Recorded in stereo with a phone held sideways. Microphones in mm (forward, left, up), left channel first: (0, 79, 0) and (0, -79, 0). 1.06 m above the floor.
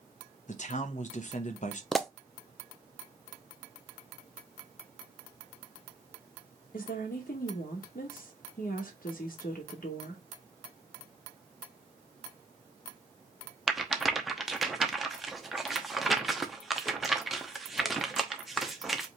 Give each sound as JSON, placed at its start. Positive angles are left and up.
{"t": 0.5, "sound": "a man speaking", "side_deg": 50, "distance_m": 0.8}
{"t": 1.9, "sound": "a pop", "side_deg": 0, "distance_m": 0.6}
{"t": 6.7, "sound": "a woman speaking", "side_deg": 65, "distance_m": 1.0}
{"t": 13.7, "sound": "a rattle", "side_deg": 0, "distance_m": 0.8}